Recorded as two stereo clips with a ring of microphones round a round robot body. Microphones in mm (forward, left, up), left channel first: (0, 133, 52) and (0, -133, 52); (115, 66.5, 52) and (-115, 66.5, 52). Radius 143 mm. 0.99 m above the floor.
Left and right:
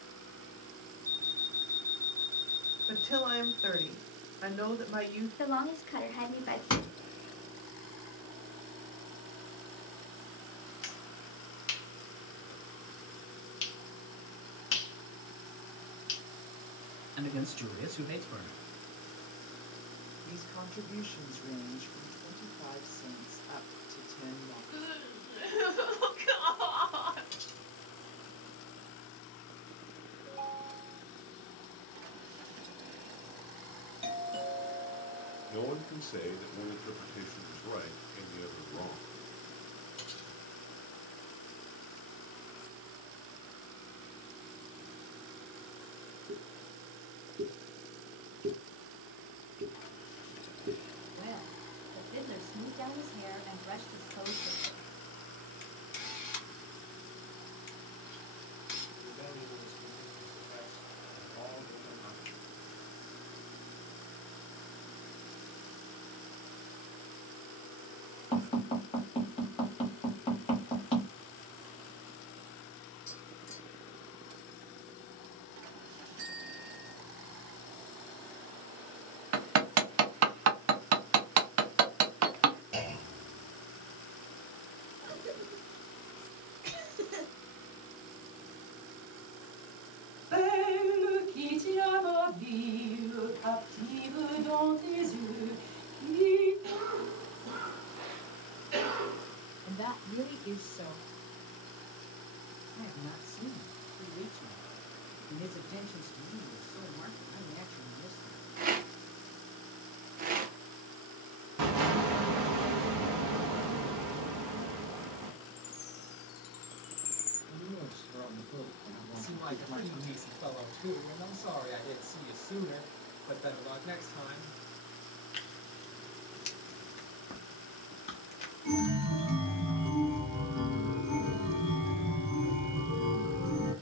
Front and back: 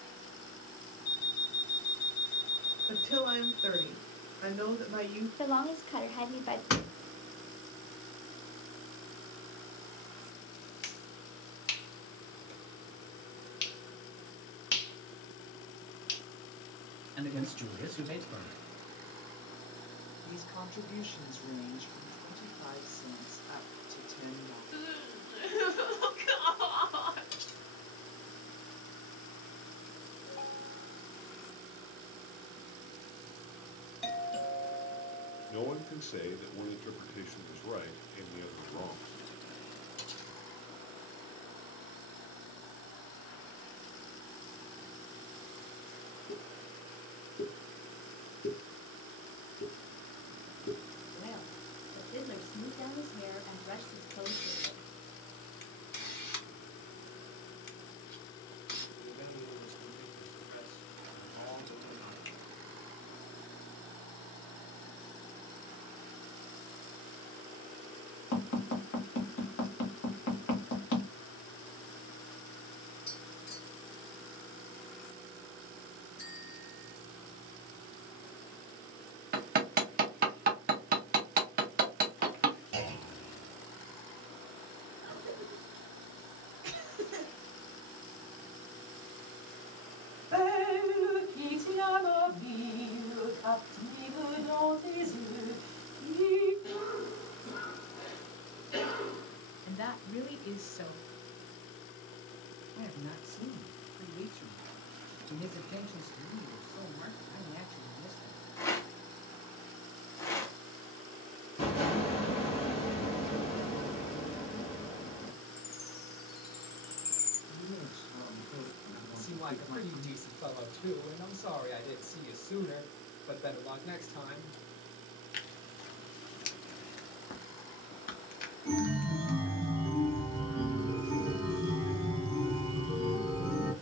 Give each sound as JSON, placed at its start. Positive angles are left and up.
{"t": 1.1, "sound": "an alarm clock", "azimuth_deg": -15, "distance_m": 1.0}
{"t": 2.9, "sound": "a woman speaking", "azimuth_deg": -135, "distance_m": 1.3}
{"t": 5.4, "sound": "a woman speaking", "azimuth_deg": 55, "distance_m": 0.7}
{"t": 6.7, "sound": "a door slam", "azimuth_deg": 15, "distance_m": 1.8}
{"t": 10.8, "sound": "a finger snap", "azimuth_deg": 45, "distance_m": 1.1}
{"t": 17.2, "sound": "a man speaking", "azimuth_deg": -95, "distance_m": 1.3}
{"t": 20.2, "sound": "a woman speaking", "azimuth_deg": 30, "distance_m": 1.0}
{"t": 24.7, "sound": "crying", "azimuth_deg": -5, "distance_m": 1.4}
{"t": 27.3, "sound": "cutlery clinking", "azimuth_deg": 25, "distance_m": 0.9}
{"t": 30.3, "sound": "a ringtone", "azimuth_deg": -30, "distance_m": 0.9}
{"t": 34.0, "sound": "a doorbell", "azimuth_deg": -85, "distance_m": 1.4}
{"t": 35.5, "sound": "a man speaking", "azimuth_deg": 45, "distance_m": 0.8}
{"t": 40.0, "sound": "cutlery clinking", "azimuth_deg": 20, "distance_m": 1.8}
{"t": 46.3, "sound": "a pop", "azimuth_deg": -45, "distance_m": 0.7}
{"t": 51.1, "sound": "a woman speaking", "azimuth_deg": -55, "distance_m": 1.3}
{"t": 54.1, "sound": "a camera shutter", "azimuth_deg": 45, "distance_m": 1.6}
{"t": 59.0, "sound": "a man speaking", "azimuth_deg": 25, "distance_m": 1.6}
{"t": 62.2, "sound": "a finger snap", "azimuth_deg": 75, "distance_m": 1.6}
{"t": 68.3, "sound": "tapping", "azimuth_deg": 25, "distance_m": 1.2}
{"t": 73.1, "sound": "tapping", "azimuth_deg": 45, "distance_m": 1.6}
{"t": 76.2, "sound": "a bell", "azimuth_deg": -65, "distance_m": 1.0}
{"t": 79.3, "sound": "hammering", "azimuth_deg": -125, "distance_m": 0.6}
{"t": 82.7, "sound": "a clunk", "azimuth_deg": -150, "distance_m": 1.1}
{"t": 85.0, "sound": "a cough", "azimuth_deg": -145, "distance_m": 0.6}
{"t": 90.3, "sound": "dripping", "azimuth_deg": -105, "distance_m": 1.3}
{"t": 96.6, "sound": "a cough", "azimuth_deg": -75, "distance_m": 0.8}
{"t": 99.7, "sound": "a woman speaking", "azimuth_deg": 20, "distance_m": 0.8}
{"t": 102.8, "sound": "a man speaking", "azimuth_deg": 20, "distance_m": 1.9}
{"t": 108.6, "sound": "a rattle", "azimuth_deg": -70, "distance_m": 0.5}
{"t": 111.6, "sound": "an explosion", "azimuth_deg": -70, "distance_m": 0.7}
{"t": 115.6, "sound": "a chime", "azimuth_deg": 50, "distance_m": 0.7}
{"t": 117.5, "sound": "a woman speaking", "azimuth_deg": 40, "distance_m": 1.0}
{"t": 119.1, "sound": "a man speaking", "azimuth_deg": 50, "distance_m": 1.5}
{"t": 125.3, "sound": "tearing paper", "azimuth_deg": 35, "distance_m": 0.5}
{"t": 128.6, "sound": "a chime", "azimuth_deg": -160, "distance_m": 1.4}